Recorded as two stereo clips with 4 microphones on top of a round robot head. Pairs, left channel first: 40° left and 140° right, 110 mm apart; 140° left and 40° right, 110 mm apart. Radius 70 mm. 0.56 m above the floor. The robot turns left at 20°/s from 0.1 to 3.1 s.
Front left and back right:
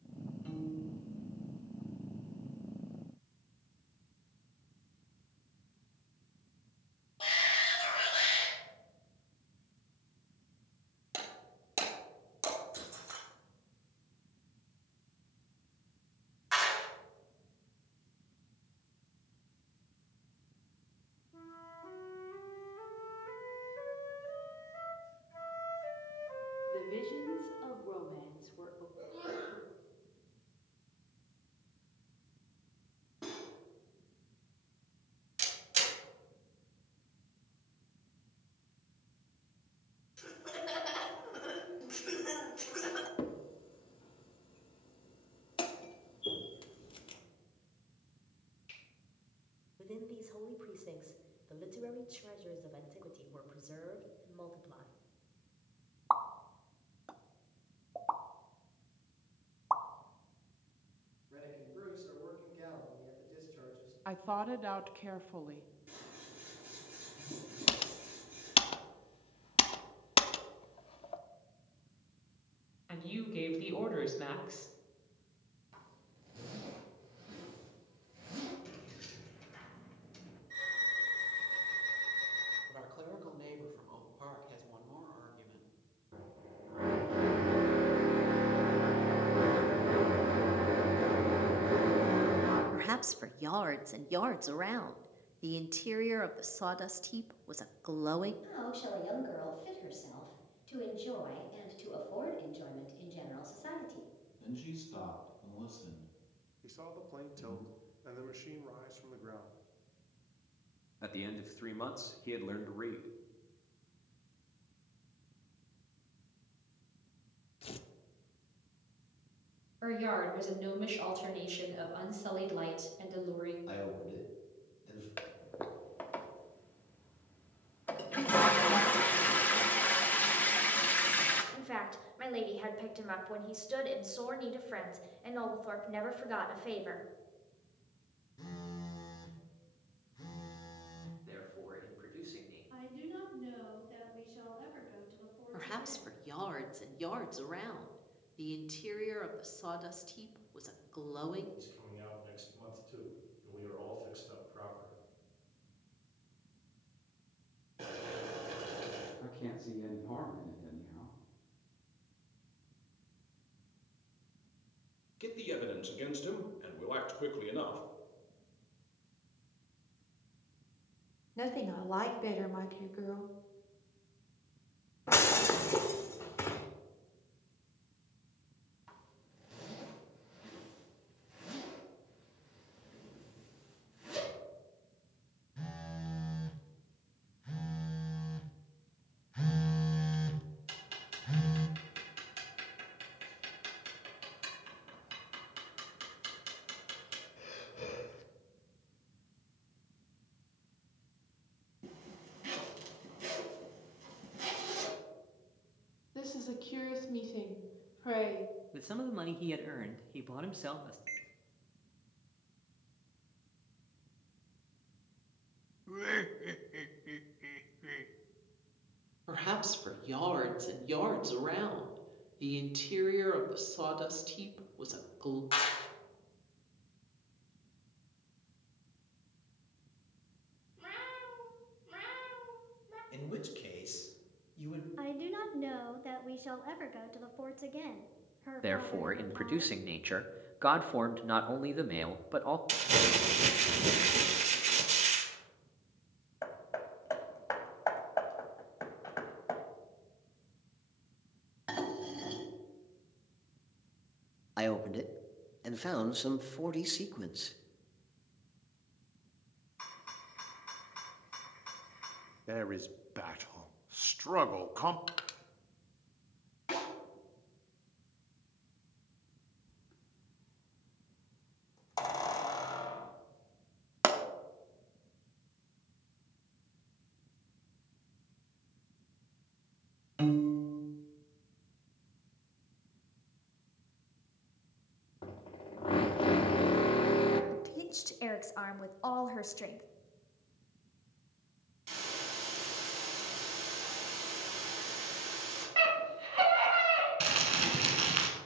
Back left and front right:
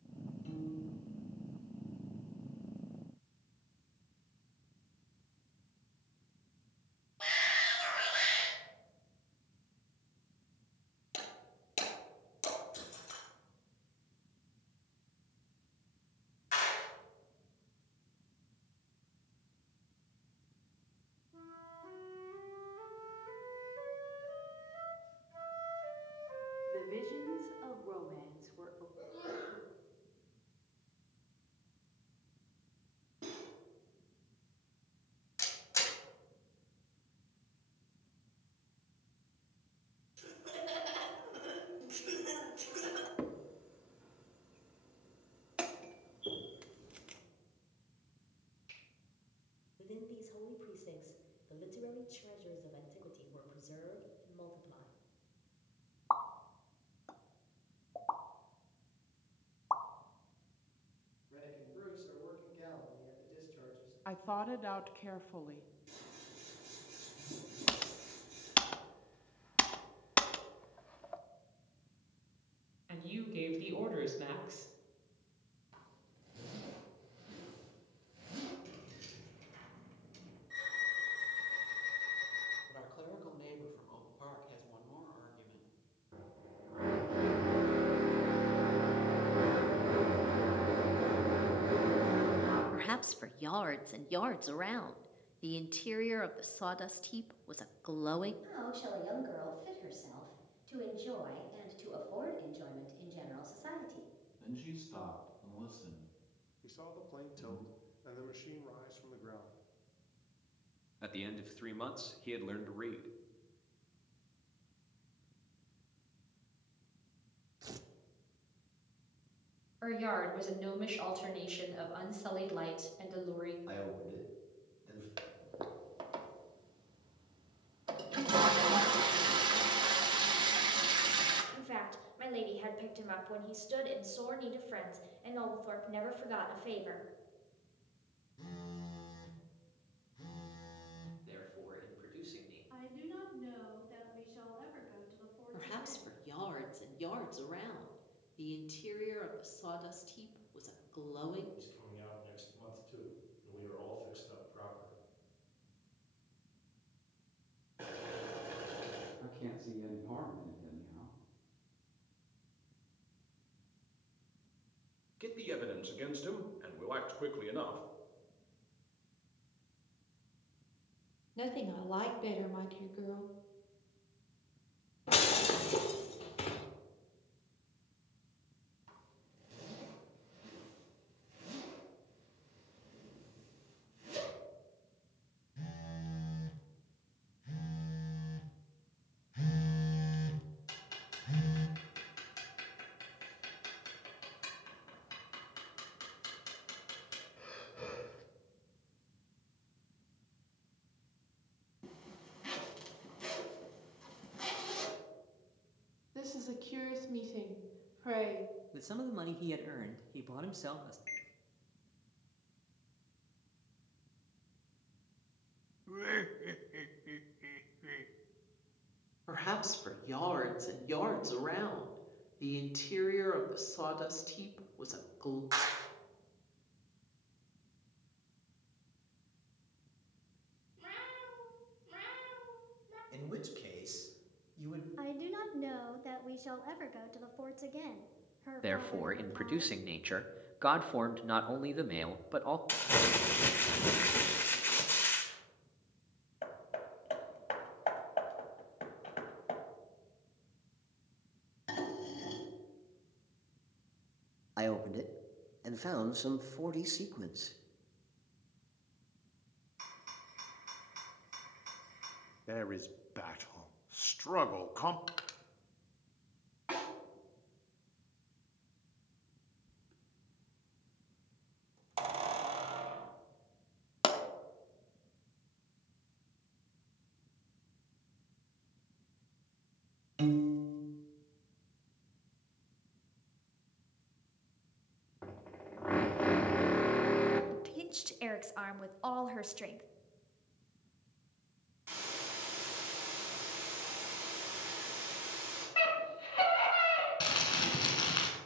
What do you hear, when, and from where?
0.5 s a piano: 120° left, 2.5 m; by 1.1 s 105° left, 2.5 m
7.2 s a shout: 60° left, 1.8 m
11.1 s breaking glass: 155° left, 3.5 m
16.5 s a clap: 135° left, 3 m
21.3 s a flute: 10° right, 1.4 m
26.7 s a woman speaking: 20° left, 2.0 m
29.0 s a sneeze: 170° right, 4 m
33.2 s cutlery clinking: 50° right, 3 m
35.4 s a camera shutter: 160° right, 2.5 m
40.2 s laughter: 40° right, 1.8 m
43.2 s a crack: 35° left, 1.1 m
46.2 s a finger snap: 15° left, 6 m
49.8 s a woman speaking: 140° left, 2 m
56.1 s a pop: 150° left, 0.7 m
61.3 s a man speaking: 175° left, 5 m
64.0 s a woman speaking: 175° left, 0.6 m
65.9 s scissors: 65° right, 5.5 m
67.7 s typing on a keyboard: 60° left, 0.6 m
72.9 s a woman speaking: 40° right, 3 m
75.7 s a zipper: 90° right, 4.5 m
78.7 s keys jangling: 45° right, 3 m
80.5 s a violin: 130° right, 6.5 m
82.7 s a woman speaking: 175° left, 2.5 m
86.1 s a drill: 90° right, 3.5 m
92.7 s a woman speaking: 165° right, 0.6 m
98.4 s a woman speaking: 10° left, 4 m
104.4 s a man speaking: 60° left, 5 m
106.6 s a man speaking: 175° left, 1.5 m
111.0 s a man speaking: 60° left, 1.2 m
117.6 s tearing paper: 15° left, 0.7 m
119.8 s a woman speaking: 125° right, 4 m
123.7 s a man speaking: 30° left, 6 m
125.2 s a toilet flushing: 25° right, 1.2 m
131.5 s a woman speaking: 55° right, 2 m
138.4 s a phone buzzing: 90° left, 1.5 m
141.3 s a man speaking: 75° right, 5.5 m
142.7 s a woman speaking: 115° right, 6.5 m
145.5 s a woman speaking: 125° left, 1.2 m
151.6 s a man speaking: 175° left, 5.5 m
157.8 s boiling: 115° right, 4.5 m
159.2 s a man speaking: 5° right, 2.5 m
165.2 s a man speaking: 30° left, 2 m
171.4 s a woman speaking: 105° left, 1.7 m
175.1 s breaking glass: 110° left, 1.0 m
178.9 s a zipper: 55° right, 4.5 m
185.6 s a phone buzzing: 125° left, 0.9 m
190.7 s ticking: 165° right, 3.5 m
197.4 s breathing: 60° left, 1.0 m
201.8 s a zipper: 140° right, 2 m
206.2 s a woman speaking: 5° left, 1.8 m
208.7 s a man speaking: 70° right, 0.9 m
211.1 s a microwave: 175° right, 0.5 m
215.9 s laughter: 65° right, 0.7 m
219.3 s a woman speaking: 160° right, 1.7 m
225.5 s a clap: 15° left, 1.2 m
230.8 s a cat meowing: 60° right, 5.5 m
233.1 s a man speaking: 15° left, 2.5 m
235.0 s a woman speaking: 80° right, 1.2 m
238.6 s a man speaking: 95° right, 0.8 m
242.7 s crumpling: 150° right, 1.2 m
246.4 s hammering: 105° left, 1.0 m
251.7 s dishes clattering: 145° left, 2.0 m
254.6 s a man speaking: 50° right, 0.8 m
259.8 s a rattle: 35° right, 3.5 m
262.5 s a man speaking: 175° left, 0.6 m
265.1 s crushing: 85° left, 0.5 m
266.7 s a snare drum: 35° left, 6 m
269.7 s a squeak: 15° right, 1.2 m
274.0 s a pop: 155° left, 0.9 m
280.2 s a piano: 65° right, 1.2 m
285.2 s a drill: 60° left, 0.8 m
287.5 s a woman speaking: 35° left, 0.8 m
291.9 s a hiss: 110° right, 4 m
295.8 s a scream: 175° right, 5.5 m
297.2 s crumpling: 170° right, 2.0 m